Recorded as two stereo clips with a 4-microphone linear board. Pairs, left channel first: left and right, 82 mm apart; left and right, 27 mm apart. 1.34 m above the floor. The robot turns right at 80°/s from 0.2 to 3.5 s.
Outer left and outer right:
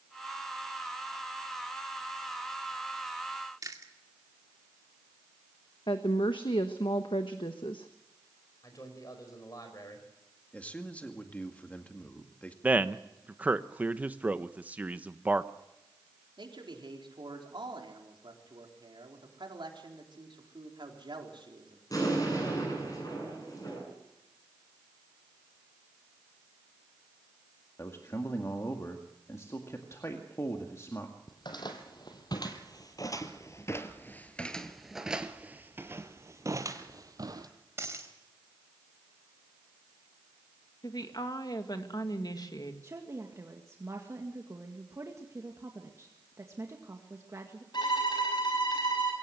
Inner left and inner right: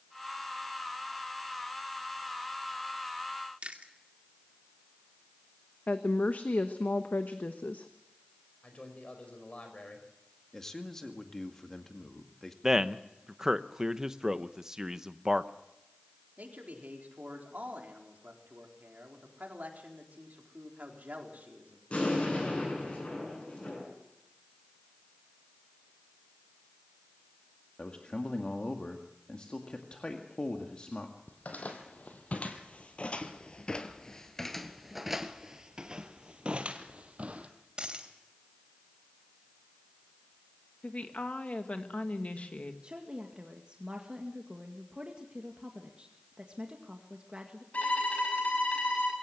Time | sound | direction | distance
3.6 | chewing | 45° right (ahead or behind) | 2.5 m
5.9 | a woman speaking | 85° left | 1.2 m
8.6 | a man speaking | 45° left (ahead or behind) | 5 m
10.5 | a man speaking | 15° left (ahead or behind) | 2 m
12.6 | a man speaking | 20° right (ahead or behind) | 0.8 m
16.4 | a man speaking | 70° right (ahead or behind) | 4 m
21.9 | an explosion | 45° left (ahead or behind) | 9 m
27.8 | a man speaking | 35° left (ahead or behind) | 1.9 m
31.3 | footsteps | 60° left (ahead or behind) | 3 m
37.8 | a dropped coin | 35° right (ahead or behind) | 2.5 m
40.8 | a woman speaking | 50° left (ahead or behind) | 2 m
42.8 | a woman speaking | 35° right (ahead or behind) | 2 m
47.7 | a violin | 60° left (ahead or behind) | 5 m